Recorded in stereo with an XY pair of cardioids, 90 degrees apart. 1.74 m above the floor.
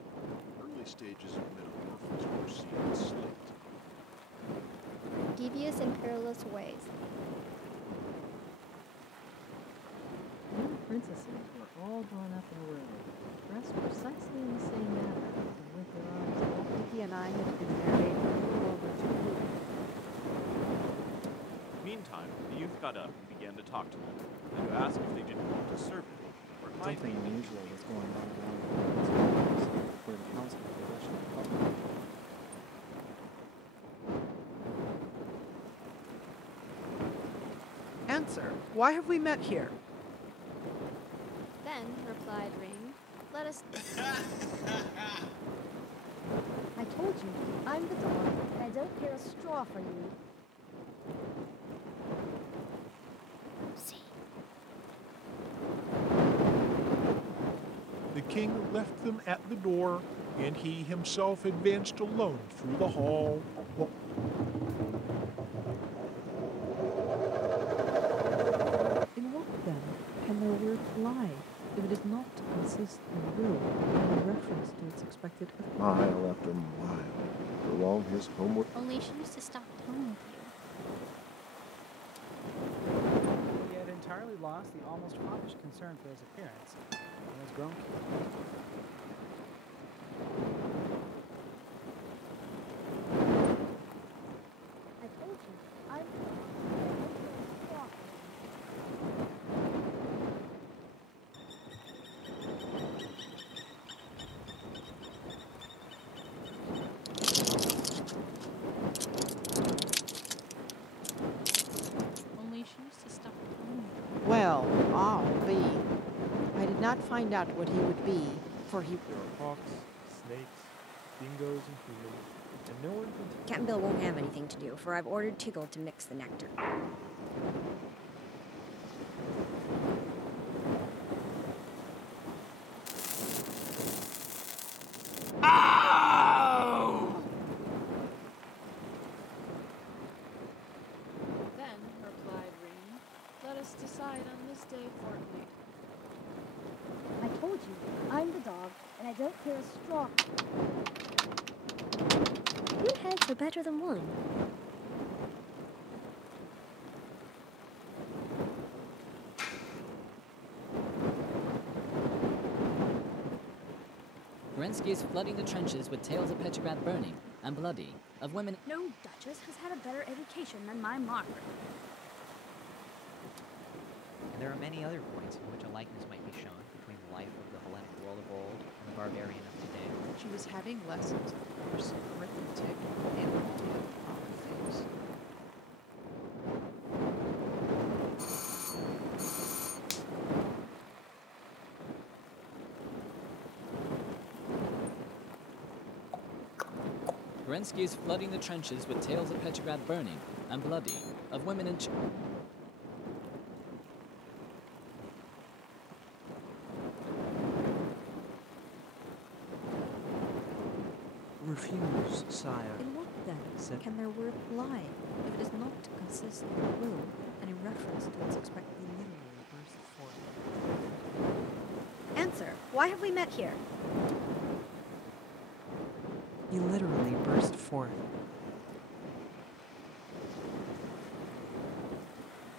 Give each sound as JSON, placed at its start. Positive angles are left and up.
{"t": 0.6, "sound": "a man speaking", "azimuth_deg": 70}
{"t": 5.4, "sound": "a woman speaking", "azimuth_deg": -40}
{"t": 10.5, "sound": "a woman speaking", "azimuth_deg": 70}
{"t": 16.8, "sound": "a woman speaking", "azimuth_deg": -5}
{"t": 21.8, "sound": "a man speaking", "azimuth_deg": 35}
{"t": 26.8, "sound": "a man speaking", "azimuth_deg": -70}
{"t": 38.1, "sound": "a woman speaking", "azimuth_deg": 35}
{"t": 41.6, "sound": "a woman speaking", "azimuth_deg": 20}
{"t": 43.7, "sound": "laughter", "azimuth_deg": 55}
{"t": 46.8, "sound": "a woman speaking", "azimuth_deg": 60}
{"t": 53.8, "sound": "whispering", "azimuth_deg": 35}
{"t": 58.1, "sound": "a man speaking", "azimuth_deg": -40}
{"t": 62.9, "sound": "tapping", "azimuth_deg": -35}
{"t": 69.2, "sound": "a woman speaking", "azimuth_deg": -55}
{"t": 75.8, "sound": "a man speaking", "azimuth_deg": 65}
{"t": 78.7, "sound": "a woman speaking", "azimuth_deg": -45}
{"t": 83.7, "sound": "a man speaking", "azimuth_deg": -70}
{"t": 86.9, "sound": "a guitar", "azimuth_deg": -65}
{"t": 95.0, "sound": "a woman speaking", "azimuth_deg": -70}
{"t": 101.3, "sound": "a bird", "azimuth_deg": 40}
{"t": 107.0, "sound": "a pop", "azimuth_deg": 15}
{"t": 112.4, "sound": "a woman speaking", "azimuth_deg": 15}
{"t": 114.2, "sound": "a woman speaking", "azimuth_deg": -10}
{"t": 119.1, "sound": "a man speaking", "azimuth_deg": -65}
{"t": 123.5, "sound": "a woman speaking", "azimuth_deg": -5}
{"t": 126.6, "sound": "a clunk", "azimuth_deg": 0}
{"t": 132.9, "sound": "frying", "azimuth_deg": 55}
{"t": 135.4, "sound": "a scream", "azimuth_deg": 40}
{"t": 141.6, "sound": "a woman speaking", "azimuth_deg": 70}
{"t": 147.2, "sound": "a woman speaking", "azimuth_deg": 65}
{"t": 150.2, "sound": "typing on a keyboard", "azimuth_deg": -70}
{"t": 152.8, "sound": "a woman speaking", "azimuth_deg": -5}
{"t": 159.4, "sound": "a clap", "azimuth_deg": 65}
{"t": 164.6, "sound": "a man speaking", "azimuth_deg": -20}
{"t": 168.7, "sound": "a woman speaking", "azimuth_deg": 50}
{"t": 174.3, "sound": "a man speaking", "azimuth_deg": 70}
{"t": 180.2, "sound": "a woman speaking", "azimuth_deg": 40}
{"t": 188.2, "sound": "a doorbell", "azimuth_deg": 65}
{"t": 189.9, "sound": "a finger snap", "azimuth_deg": 35}
{"t": 196.1, "sound": "ticking", "azimuth_deg": 60}
{"t": 197.5, "sound": "a man speaking", "azimuth_deg": 60}
{"t": 200.9, "sound": "a chime", "azimuth_deg": 65}
{"t": 211.4, "sound": "a woman speaking", "azimuth_deg": 0}
{"t": 212.8, "sound": "a woman speaking", "azimuth_deg": 70}
{"t": 218.8, "sound": "a woman speaking", "azimuth_deg": 55}
{"t": 222.2, "sound": "a woman speaking", "azimuth_deg": 50}
{"t": 226.5, "sound": "a woman speaking", "azimuth_deg": -30}